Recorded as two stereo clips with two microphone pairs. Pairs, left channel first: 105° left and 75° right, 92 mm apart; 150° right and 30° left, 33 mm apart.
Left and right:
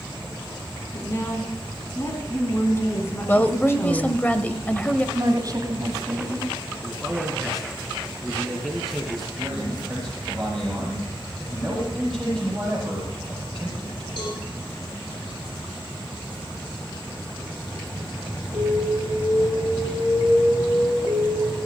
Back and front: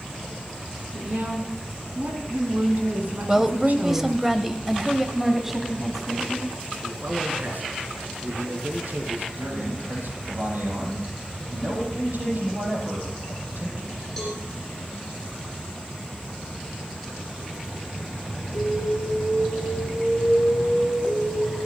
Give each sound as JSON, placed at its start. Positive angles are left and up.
{"t": 0.9, "sound": "a woman speaking", "azimuth_deg": 45, "distance_m": 3.0}
{"t": 3.3, "sound": "a woman speaking", "azimuth_deg": 80, "distance_m": 0.9}
{"t": 5.2, "sound": "a woman speaking", "azimuth_deg": -50, "distance_m": 2.0}
{"t": 6.8, "sound": "a man speaking", "azimuth_deg": 15, "distance_m": 3.0}
{"t": 9.4, "sound": "a man speaking", "azimuth_deg": 20, "distance_m": 8.0}
{"t": 14.2, "sound": "a cowbell", "azimuth_deg": 120, "distance_m": 9.5}
{"t": 18.5, "sound": "an alarm", "azimuth_deg": 120, "distance_m": 2.5}